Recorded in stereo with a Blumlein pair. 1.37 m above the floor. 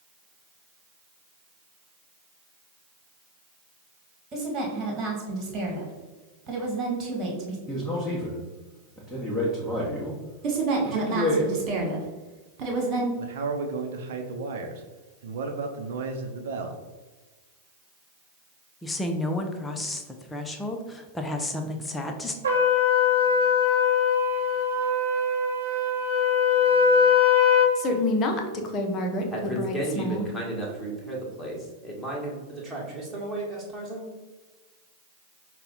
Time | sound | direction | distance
4.3 | a woman speaking | 25° right | 1.9 m
7.7 | a man speaking | straight ahead | 1.2 m
10.4 | a woman speaking | 40° right | 1.7 m
13.2 | a man speaking | 60° right | 0.8 m
18.8 | a woman speaking | 10° left | 0.7 m
22.4 | a trumpet | 65° right | 0.8 m
27.8 | a woman speaking | 30° left | 0.8 m
29.3 | a man speaking | 10° left | 1.4 m
32.5 | a man speaking | 20° right | 1.5 m